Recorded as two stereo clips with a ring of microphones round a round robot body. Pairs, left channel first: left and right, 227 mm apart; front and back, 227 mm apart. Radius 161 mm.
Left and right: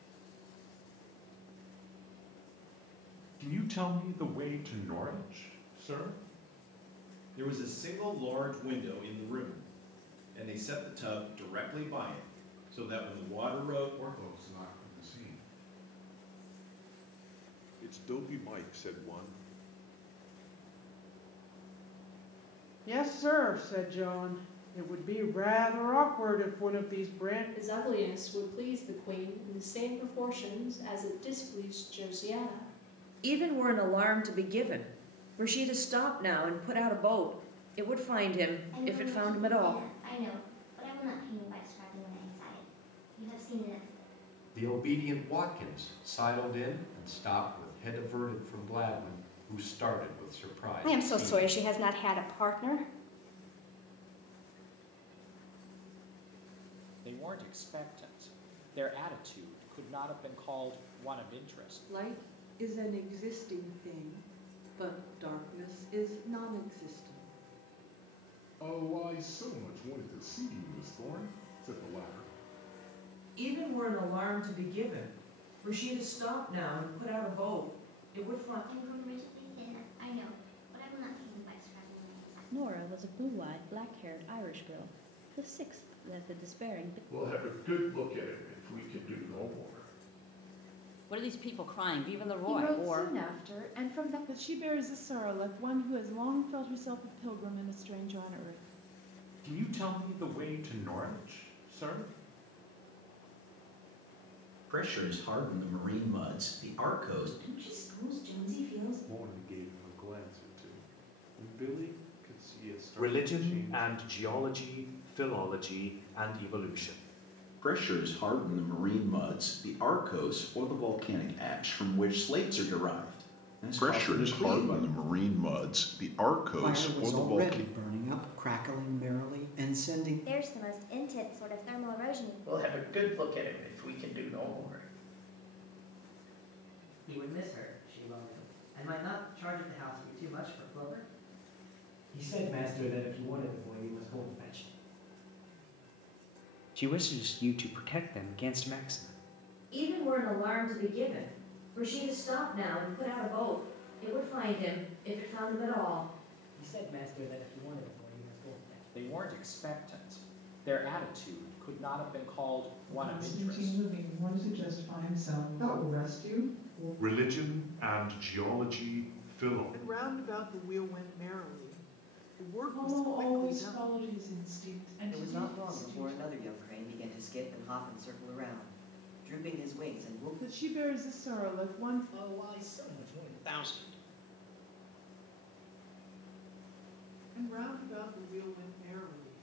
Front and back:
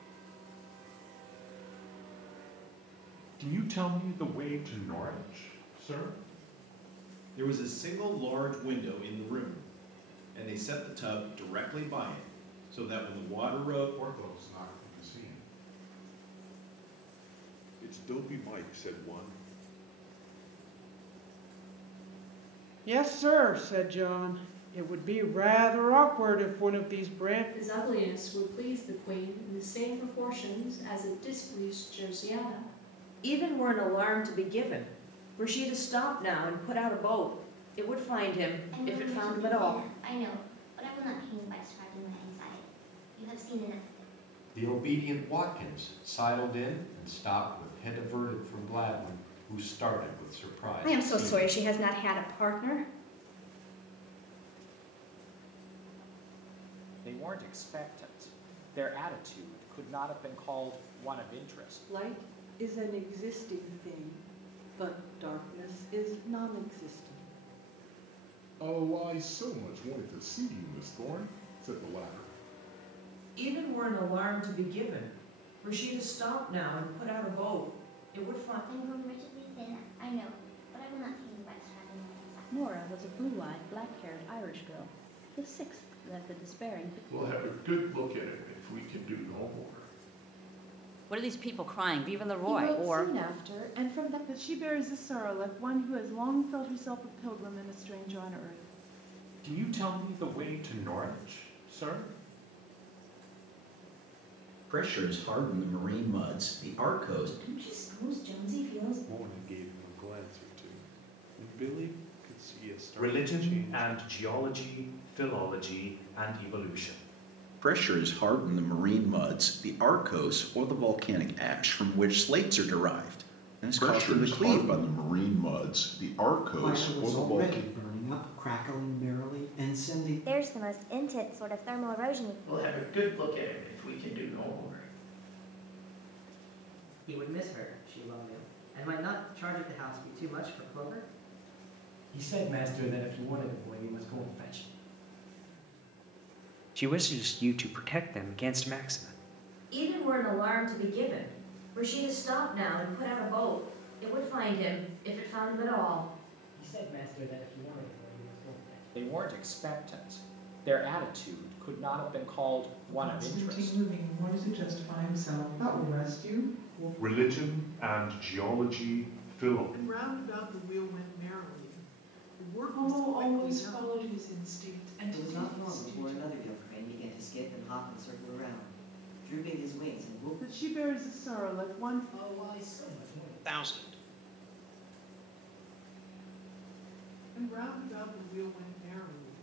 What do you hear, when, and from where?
3.4 s a man speaking: 155° left, 0.9 m; by 6.2 s 45° right, 1.6 m
7.4 s a man speaking: 135° right, 1.4 m
14.0 s a man speaking: 150° right, 1.6 m
17.8 s a man speaking: 40° left, 1.0 m
22.9 s a woman speaking: 155° left, 0.7 m
27.6 s a woman speaking: 30° left, 3 m
33.2 s a woman speaking: 50° right, 0.9 m
38.7 s a woman speaking: 175° left, 4.5 m
44.5 s a man speaking: 45° left, 2 m
50.8 s a woman speaking: 30° left, 1.1 m
57.0 s a man speaking: 120° right, 0.6 m
61.9 s a woman speaking: 125° right, 0.9 m
68.6 s a man speaking: 160° left, 0.8 m
73.4 s a woman speaking: 140° right, 3.5 m
78.7 s a woman speaking: 80° right, 1.7 m
82.5 s a woman speaking: 85° right, 0.6 m
87.1 s a man speaking: 175° left, 5 m
91.1 s a woman speaking: 95° left, 0.6 m
92.5 s a woman speaking: 170° left, 0.9 m
94.3 s a woman speaking: 100° right, 0.5 m
99.4 s a man speaking: 150° right, 1.1 m
104.7 s a man speaking: 125° right, 1.5 m
107.4 s a woman speaking: 135° right, 2.5 m
109.1 s a man speaking: 160° right, 0.9 m
113.0 s a man speaking: 20° left, 1.4 m
117.6 s a man speaking: 160° left, 0.9 m
123.8 s a man speaking: 5° left, 0.8 m
126.6 s a man speaking: 55° right, 0.7 m
130.3 s a woman speaking: 105° left, 0.8 m
132.5 s a man speaking: 15° right, 3 m
137.1 s a man speaking: 175° left, 5 m
142.1 s a man speaking: straight behind, 5 m
146.8 s a man speaking: 90° left, 0.6 m
149.7 s a woman speaking: 160° left, 2.5 m
156.6 s a man speaking: 35° left, 2 m
158.9 s a man speaking: 150° left, 0.7 m
162.9 s a woman speaking: 170° right, 4 m
165.6 s a woman speaking: 150° right, 1.5 m
167.0 s a man speaking: 90° right, 1.7 m
169.7 s a woman speaking: 15° left, 1.4 m
172.7 s a woman speaking: 170° right, 5 m
175.1 s a man speaking: 5° right, 3.5 m
180.4 s a woman speaking: 80° right, 0.8 m
182.1 s a man speaking: 30° right, 2.0 m
183.4 s a man speaking: 95° left, 0.7 m
187.3 s a woman speaking: 50° right, 1.3 m